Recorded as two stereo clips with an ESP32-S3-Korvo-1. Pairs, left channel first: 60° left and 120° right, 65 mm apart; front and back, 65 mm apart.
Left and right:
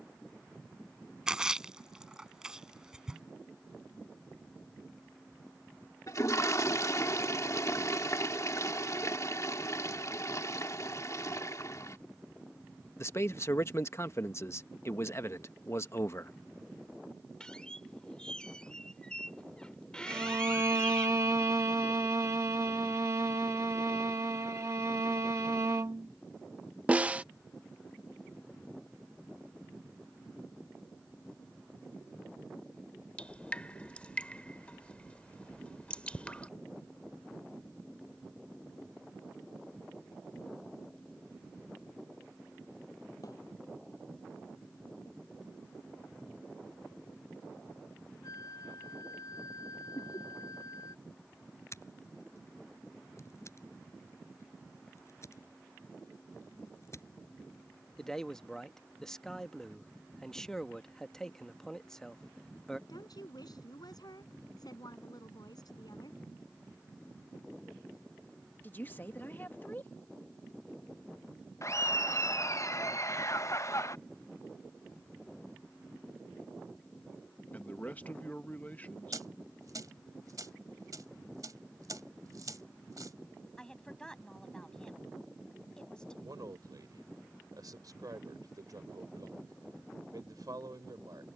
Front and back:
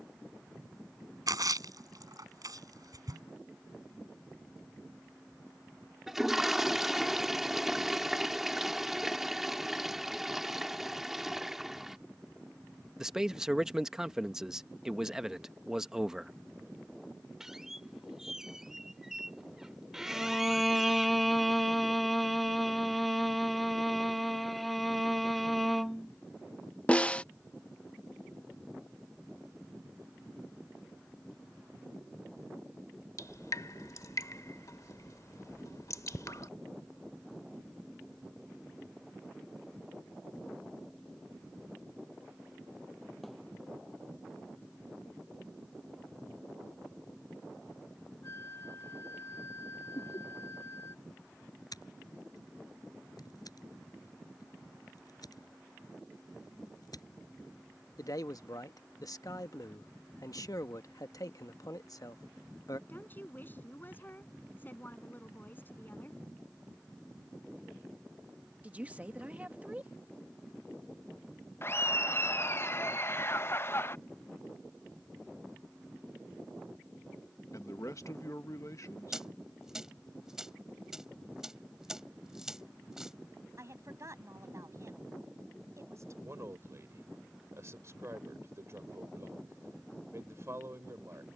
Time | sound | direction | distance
1.3 | a splash | 160° left | ?
6.1 | a toilet flushing | 95° left | ?
13.0 | a man speaking | 100° left | ?
17.4 | a squeak | 115° left | ?
20.1 | a violin | 90° right | ?
26.9 | a snare drum | 60° right | ?
33.2 | dripping | 5° right | ?
43.2 | a thud | 90° left | ?
48.2 | a flute | 45° left | ?
50.0 | laughter | 30° left | ?
51.7 | scissors | 15° left | ?
58.0 | a man speaking | 20° right | ?
62.9 | a woman speaking | 60° left | ?
68.6 | a woman speaking | 115° left | ?
71.6 | laughter | 40° left | ?
77.5 | a man speaking | 5° left | ?
79.1 | a dropped coin | 100° right | ?
83.6 | a woman speaking | 140° left | ?
86.2 | a man speaking | 135° right | ?